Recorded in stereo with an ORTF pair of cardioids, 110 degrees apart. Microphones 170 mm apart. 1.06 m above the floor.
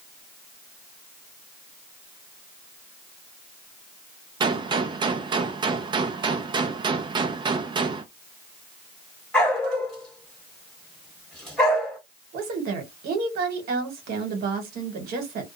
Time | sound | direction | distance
4.4 | a gunshot | 25° right | 0.5 m
9.3 | a dog barking | 5° left | 1.6 m
12.3 | a woman speaking | 70° right | 1.3 m